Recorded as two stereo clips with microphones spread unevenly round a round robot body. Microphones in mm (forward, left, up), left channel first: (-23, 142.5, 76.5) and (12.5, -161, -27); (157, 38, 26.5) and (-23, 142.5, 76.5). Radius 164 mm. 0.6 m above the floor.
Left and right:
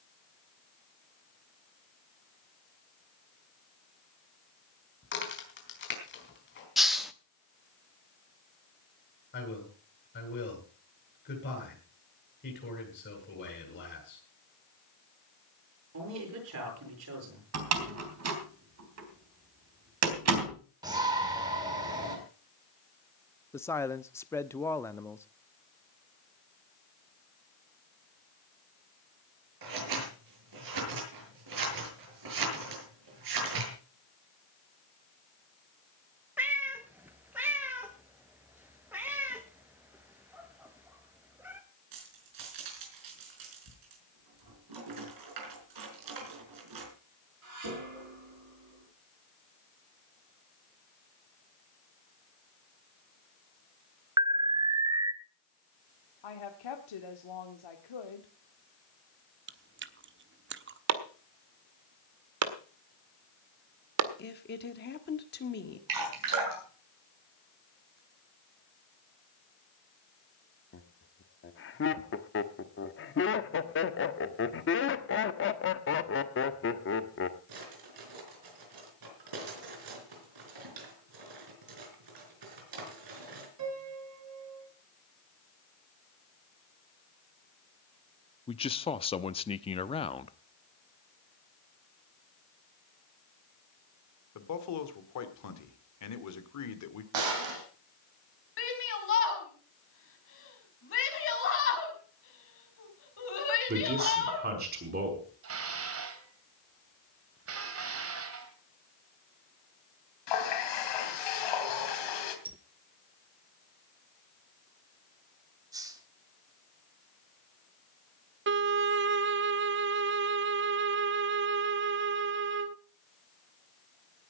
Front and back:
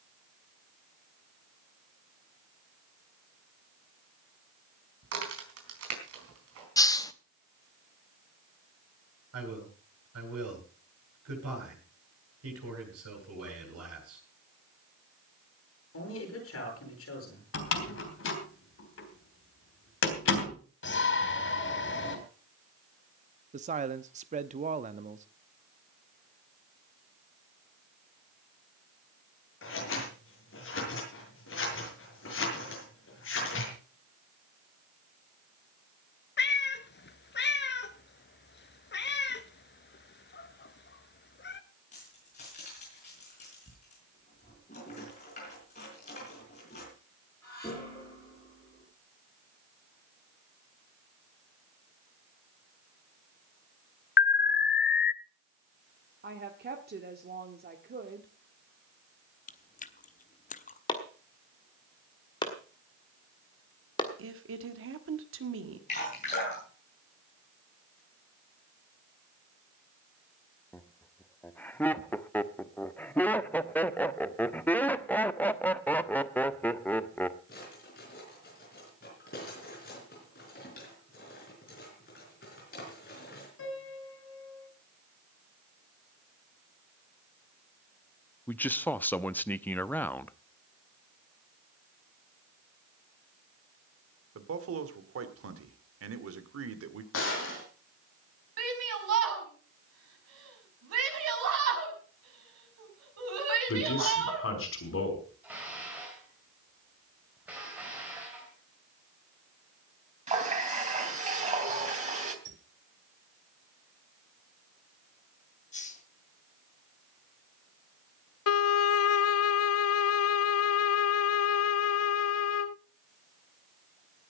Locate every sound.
5.0 s a crack: 155° left, 4.5 m
6.8 s a hiss: 35° right, 1.0 m
9.3 s a man speaking: 155° left, 9.5 m
15.9 s a man speaking: 45° right, 9.5 m
17.5 s a door slam: 50° right, 3.5 m
20.8 s a shout: 10° right, 4 m
23.5 s a man speaking: 155° right, 0.6 m
29.6 s scissors: 70° right, 6.5 m
36.4 s a cat meowing: 10° left, 1.0 m
41.9 s keys jangling: 95° right, 4.5 m
47.4 s dishes clattering: 110° right, 7 m
54.2 s an alarm: 20° right, 0.6 m
56.2 s a woman speaking: 105° left, 1.7 m
59.5 s chewing: 60° right, 0.9 m
60.9 s chopping: 95° right, 1.6 m
64.2 s a woman speaking: 165° left, 1.8 m
65.9 s dripping: 90° right, 6 m
70.7 s laughter: 35° left, 1.4 m
77.5 s a drawer: 85° right, 4 m
83.6 s a piano: 45° right, 5.5 m
88.5 s a man speaking: 5° left, 0.6 m
94.3 s a man speaking: 140° left, 2.0 m
97.1 s a gunshot: 70° right, 6 m
98.6 s a shout: 150° left, 6 m
103.7 s a man speaking: 25° right, 5.5 m
105.4 s dishes clattering: 125° right, 2 m
110.3 s a running tap: 90° left, 3.5 m
112.5 s a squeak: 155° right, 0.8 m
115.7 s a hiss: 30° right, 1.7 m
118.5 s a violin: 25° right, 0.6 m